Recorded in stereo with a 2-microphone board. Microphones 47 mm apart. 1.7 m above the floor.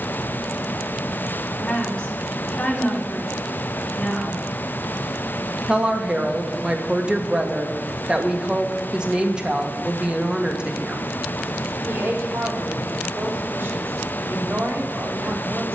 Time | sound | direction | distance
1.6 | a woman speaking | 30° left (ahead or behind) | 4 m
5.7 | a woman speaking | 20° right (ahead or behind) | 1.6 m
11.8 | a woman speaking | 60° right (ahead or behind) | 3.5 m